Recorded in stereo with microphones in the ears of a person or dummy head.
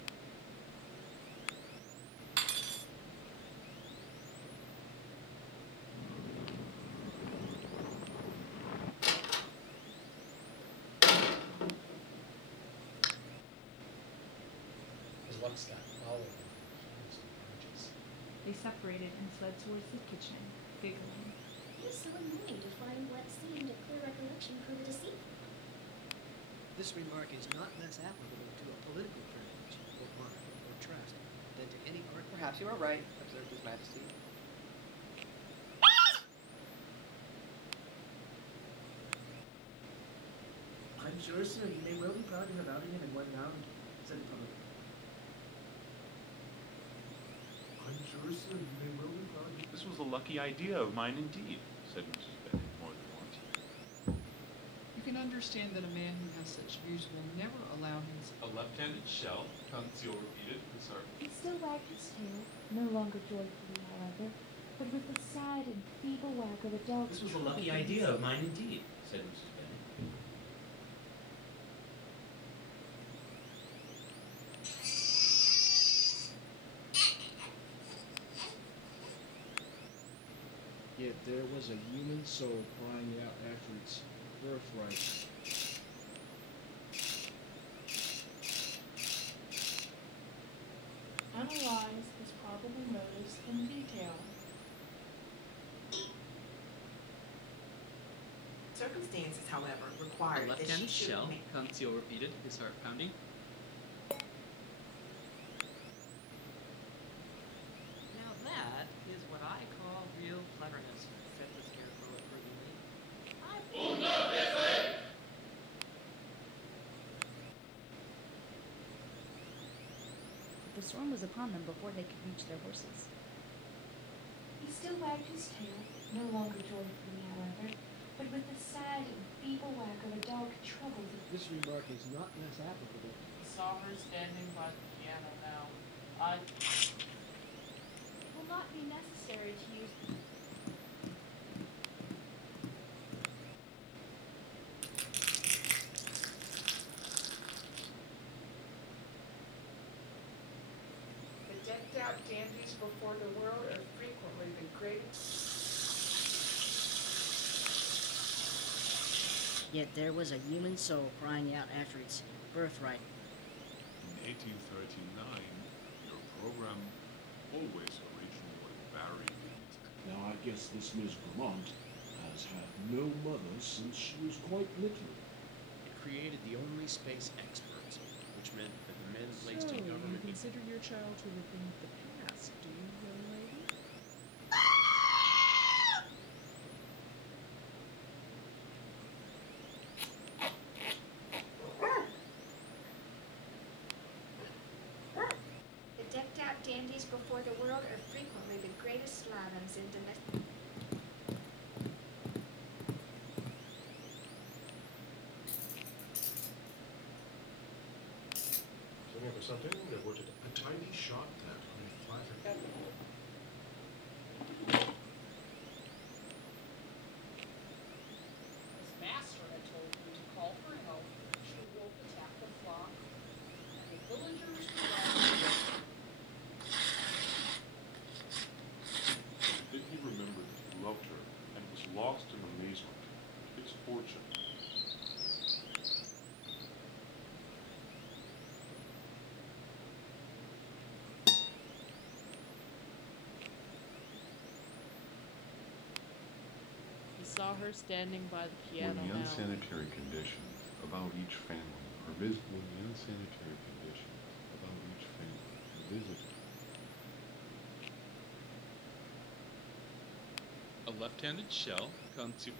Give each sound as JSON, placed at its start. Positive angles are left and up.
{"t": 2.4, "sound": "cutlery clinking", "side_deg": -60, "distance_m": 1.4}
{"t": 5.9, "sound": "snoring", "side_deg": 40, "distance_m": 0.5}
{"t": 9.0, "sound": "a door slam", "side_deg": 75, "distance_m": 2.5}
{"t": 15.3, "sound": "a man speaking", "side_deg": -35, "distance_m": 5.0}
{"t": 18.4, "sound": "a woman speaking", "side_deg": 70, "distance_m": 1.1}
{"t": 21.8, "sound": "a woman speaking", "side_deg": -65, "distance_m": 4.5}
{"t": 26.8, "sound": "a man speaking", "side_deg": -65, "distance_m": 1.2}
{"t": 32.3, "sound": "a man speaking", "side_deg": -20, "distance_m": 1.7}
{"t": 35.8, "sound": "a scream", "side_deg": -45, "distance_m": 0.8}
{"t": 41.0, "sound": "a man speaking", "side_deg": -70, "distance_m": 3.0}
{"t": 47.8, "sound": "a man speaking", "side_deg": 80, "distance_m": 4.0}
{"t": 49.7, "sound": "a man speaking", "side_deg": -5, "distance_m": 1.3}
{"t": 52.5, "sound": "a thud", "side_deg": -35, "distance_m": 1.5}
{"t": 55.0, "sound": "a woman speaking", "side_deg": 70, "distance_m": 1.9}
{"t": 58.4, "sound": "a man speaking", "side_deg": 15, "distance_m": 4.0}
{"t": 61.2, "sound": "a woman speaking", "side_deg": 20, "distance_m": 1.3}
{"t": 67.1, "sound": "a man speaking", "side_deg": 55, "distance_m": 4.5}
{"t": 70.0, "sound": "a cupboard door", "side_deg": -25, "distance_m": 2.5}
{"t": 74.6, "sound": "a baby crying", "side_deg": 75, "distance_m": 5.0}
{"t": 81.0, "sound": "a man speaking", "side_deg": 40, "distance_m": 1.0}
{"t": 84.9, "sound": "a camera shutter", "side_deg": 65, "distance_m": 2.5}
{"t": 91.3, "sound": "a woman speaking", "side_deg": -40, "distance_m": 4.5}
{"t": 95.9, "sound": "a cowbell", "side_deg": 60, "distance_m": 5.5}
{"t": 98.8, "sound": "a woman speaking", "side_deg": 65, "distance_m": 3.5}
{"t": 100.3, "sound": "a man speaking", "side_deg": 65, "distance_m": 1.7}
{"t": 104.1, "sound": "a clink", "side_deg": 5, "distance_m": 0.7}
{"t": 108.1, "sound": "a man speaking", "side_deg": 65, "distance_m": 1.6}
{"t": 113.7, "sound": "a shout", "side_deg": 0, "distance_m": 1.0}
{"t": 120.7, "sound": "a woman speaking", "side_deg": -10, "distance_m": 0.7}
{"t": 124.6, "sound": "a woman speaking", "side_deg": 10, "distance_m": 3.5}
{"t": 131.3, "sound": "a man speaking", "side_deg": -35, "distance_m": 1.2}
{"t": 133.4, "sound": "a woman speaking", "side_deg": 40, "distance_m": 6.0}
{"t": 136.5, "sound": "tearing paper", "side_deg": 40, "distance_m": 0.5}
{"t": 138.2, "sound": "a woman speaking", "side_deg": 25, "distance_m": 1.8}
{"t": 140.0, "sound": "tapping", "side_deg": 85, "distance_m": 1.9}
{"t": 144.8, "sound": "crushing", "side_deg": -35, "distance_m": 2.0}
{"t": 151.5, "sound": "a woman speaking", "side_deg": 40, "distance_m": 6.0}
{"t": 155.1, "sound": "a running tap", "side_deg": -85, "distance_m": 3.5}
{"t": 159.7, "sound": "a man speaking", "side_deg": 50, "distance_m": 0.7}
{"t": 164.0, "sound": "a man speaking", "side_deg": 80, "distance_m": 1.6}
{"t": 170.1, "sound": "a man speaking", "side_deg": -45, "distance_m": 1.3}
{"t": 175.8, "sound": "a man speaking", "side_deg": -55, "distance_m": 1.0}
{"t": 179.3, "sound": "a woman speaking", "side_deg": -45, "distance_m": 0.6}
{"t": 184.5, "sound": "a scream", "side_deg": 15, "distance_m": 0.6}
{"t": 190.0, "sound": "tape being pulled", "side_deg": 10, "distance_m": 1.2}
{"t": 191.6, "sound": "a dog barking", "side_deg": 10, "distance_m": 1.0}
{"t": 196.0, "sound": "a woman speaking", "side_deg": -75, "distance_m": 3.5}
{"t": 200.3, "sound": "tapping", "side_deg": 25, "distance_m": 1.3}
{"t": 205.5, "sound": "keys jangling", "side_deg": 45, "distance_m": 2.5}
{"t": 209.0, "sound": "a man speaking", "side_deg": 35, "distance_m": 4.0}
{"t": 210.4, "sound": "a man speaking", "side_deg": 85, "distance_m": 4.5}
{"t": 212.4, "sound": "a drawer", "side_deg": 30, "distance_m": 0.6}
{"t": 218.8, "sound": "a woman speaking", "side_deg": 35, "distance_m": 6.0}
{"t": 224.6, "sound": "tearing paper", "side_deg": -55, "distance_m": 1.2}
{"t": 229.6, "sound": "a man speaking", "side_deg": 25, "distance_m": 2.0}
{"t": 234.3, "sound": "a bird", "side_deg": 55, "distance_m": 1.1}
{"t": 241.3, "sound": "a guitar", "side_deg": 65, "distance_m": 1.4}
{"t": 247.2, "sound": "a woman speaking", "side_deg": 25, "distance_m": 0.6}
{"t": 248.8, "sound": "a man speaking", "side_deg": 10, "distance_m": 1.6}
{"t": 252.5, "sound": "a man speaking", "side_deg": 40, "distance_m": 1.1}
{"t": 260.9, "sound": "a man speaking", "side_deg": -5, "distance_m": 1.0}